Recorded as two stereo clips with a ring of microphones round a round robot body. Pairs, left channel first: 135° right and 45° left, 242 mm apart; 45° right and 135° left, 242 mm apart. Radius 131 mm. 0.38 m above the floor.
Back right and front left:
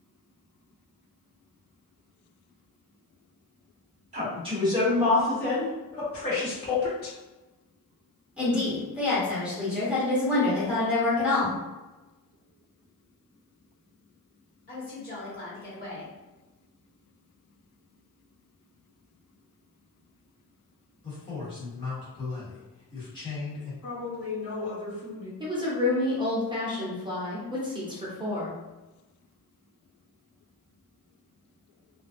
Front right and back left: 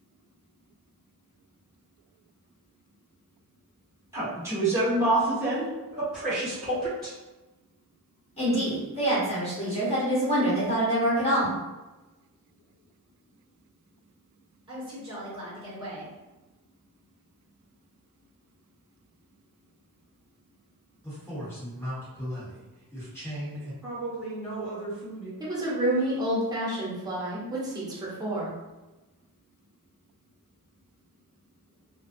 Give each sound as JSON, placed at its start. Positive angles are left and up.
{"t": 4.1, "sound": "a woman speaking", "azimuth_deg": 70, "distance_m": 1.3}
{"t": 8.4, "sound": "a woman speaking", "azimuth_deg": -35, "distance_m": 1.3}
{"t": 14.7, "sound": "a woman speaking", "azimuth_deg": -165, "distance_m": 1.6}
{"t": 21.0, "sound": "a man speaking", "azimuth_deg": -110, "distance_m": 1.2}
{"t": 23.8, "sound": "a woman speaking", "azimuth_deg": -140, "distance_m": 1.8}
{"t": 25.4, "sound": "a woman speaking", "azimuth_deg": 85, "distance_m": 0.8}